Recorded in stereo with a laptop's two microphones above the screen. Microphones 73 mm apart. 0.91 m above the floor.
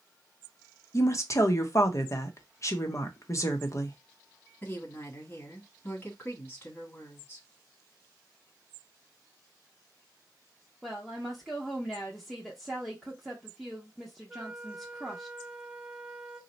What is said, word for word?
"You must tell your father that," she remarked reservedly. But he would neither hear nor give credence to her words. "Well, I must go home now to see that Sally cooks up a few of Mister Johnson's crust."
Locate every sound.
0.9 s a woman speaking: 45° left (ahead or behind), 0.8 m
4.6 s a woman speaking: 30° left (ahead or behind), 1.8 m
10.8 s a woman speaking: centre (ahead or behind), 0.6 m
14.3 s a flute: 10° right (ahead or behind), 0.7 m